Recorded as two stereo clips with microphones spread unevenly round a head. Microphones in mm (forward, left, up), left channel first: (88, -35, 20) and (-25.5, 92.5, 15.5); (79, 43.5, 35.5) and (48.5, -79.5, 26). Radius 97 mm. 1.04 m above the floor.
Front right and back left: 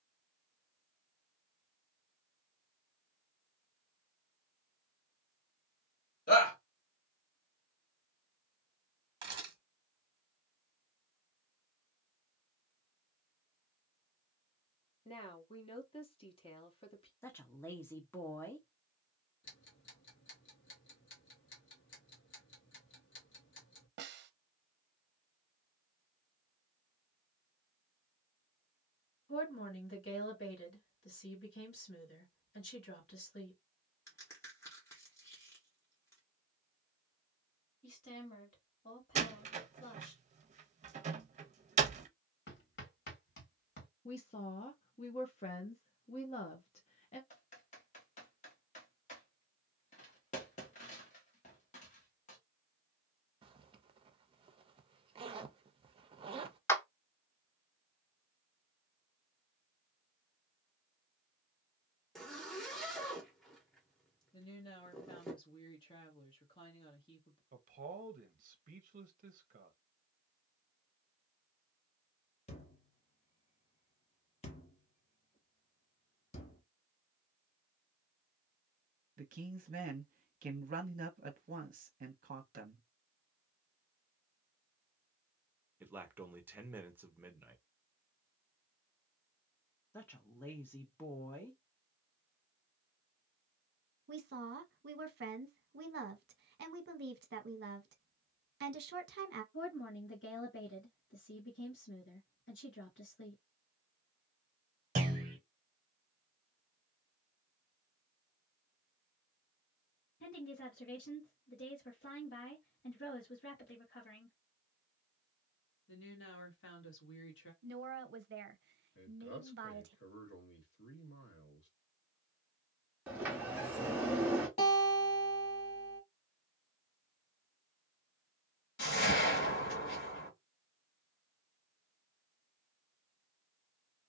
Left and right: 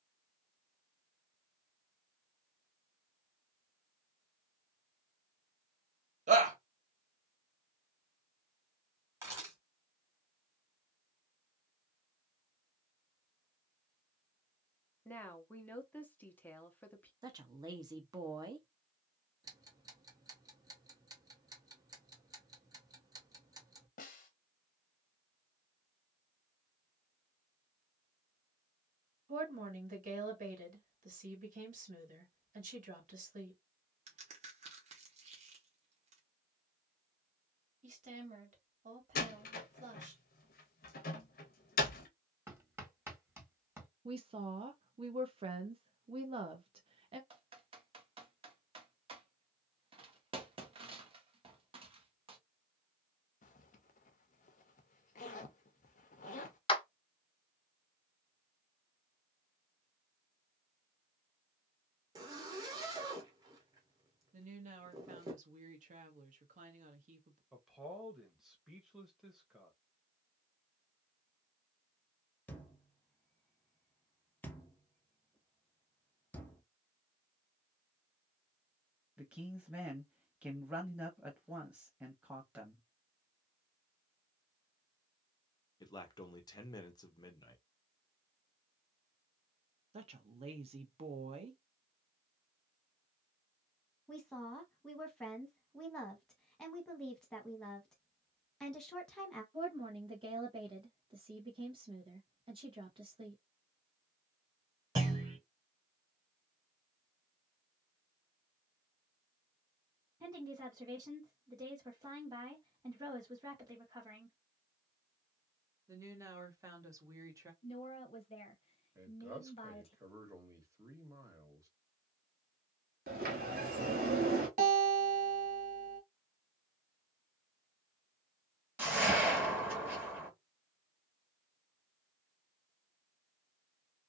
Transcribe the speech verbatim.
Ah! Now we note this detail for the p- Such a lazy boy. Toward morning the gale abated, the sea became smoother, and she dropped asleep. He stammered, all pale, flushed. We saw, we were friends, we loved, and The noon hour found us weary travelers reclining on a heap of appalled in speechless disgust. The king's men came running up at once and caught them. It lacked only ten minutes of midnight. Such a lazy boy. We saw, we were friends, we loved, and we believed that we loved. And a short time after, toward morning the gale abated, the sea became smoother, and she dropped asleep. Pending these observations, the days were flying by, and Rose was rapidly recovering. The noon hour found us weary tra- Nora was there. And dusk had t- covered only three miles.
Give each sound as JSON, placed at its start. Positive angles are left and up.
{"t": 6.3, "sound": "a shout", "azimuth_deg": -90, "distance_m": 1.7}
{"t": 9.2, "sound": "a camera shutter", "azimuth_deg": -170, "distance_m": 1.2}
{"t": 15.1, "sound": "a woman speaking", "azimuth_deg": 0, "distance_m": 1.0}
{"t": 17.2, "sound": "a woman speaking", "azimuth_deg": -120, "distance_m": 0.8}
{"t": 19.4, "sound": "ticking", "azimuth_deg": -40, "distance_m": 1.2}
{"t": 24.0, "sound": "a snare drum", "azimuth_deg": 105, "distance_m": 0.6}
{"t": 29.3, "sound": "a woman speaking", "azimuth_deg": -90, "distance_m": 1.8}
{"t": 34.1, "sound": "a crack", "azimuth_deg": -125, "distance_m": 1.1}
{"t": 37.8, "sound": "a woman speaking", "azimuth_deg": -100, "distance_m": 1.6}
{"t": 39.1, "sound": "a door slam", "azimuth_deg": 80, "distance_m": 0.6}
{"t": 42.5, "sound": "hammering", "azimuth_deg": -30, "distance_m": 1.6}
{"t": 44.0, "sound": "a woman speaking", "azimuth_deg": -90, "distance_m": 0.6}
{"t": 47.3, "sound": "typing on a keyboard", "azimuth_deg": -85, "distance_m": 1.1}
{"t": 53.4, "sound": "a zipper", "azimuth_deg": 75, "distance_m": 0.6}
{"t": 56.7, "sound": "a clap", "azimuth_deg": 25, "distance_m": 0.9}
{"t": 62.1, "sound": "a zipper", "azimuth_deg": -130, "distance_m": 0.7}
{"t": 64.3, "sound": "a woman speaking", "azimuth_deg": -115, "distance_m": 0.8}
{"t": 67.5, "sound": "a man speaking", "azimuth_deg": 170, "distance_m": 0.7}
{"t": 72.5, "sound": "a thud", "azimuth_deg": 0, "distance_m": 0.9}
{"t": 79.2, "sound": "a man speaking", "azimuth_deg": 175, "distance_m": 0.9}
{"t": 85.8, "sound": "a man speaking", "azimuth_deg": 70, "distance_m": 0.7}
{"t": 89.9, "sound": "a woman speaking", "azimuth_deg": -125, "distance_m": 0.7}
{"t": 94.1, "sound": "a woman speaking", "azimuth_deg": 165, "distance_m": 0.8}
{"t": 99.5, "sound": "a woman speaking", "azimuth_deg": -55, "distance_m": 1.0}
{"t": 105.0, "sound": "a clunk", "azimuth_deg": -175, "distance_m": 1.4}
{"t": 110.2, "sound": "a woman speaking", "azimuth_deg": -50, "distance_m": 1.2}
{"t": 115.9, "sound": "a woman speaking", "azimuth_deg": -40, "distance_m": 1.3}
{"t": 117.6, "sound": "a woman speaking", "azimuth_deg": 130, "distance_m": 0.6}
{"t": 119.0, "sound": "a man speaking", "azimuth_deg": -40, "distance_m": 1.5}
{"t": 123.1, "sound": "a sliding door", "azimuth_deg": -145, "distance_m": 0.7}
{"t": 124.6, "sound": "a guitar", "azimuth_deg": -100, "distance_m": 1.5}
{"t": 128.8, "sound": "a whoosh", "azimuth_deg": -30, "distance_m": 1.7}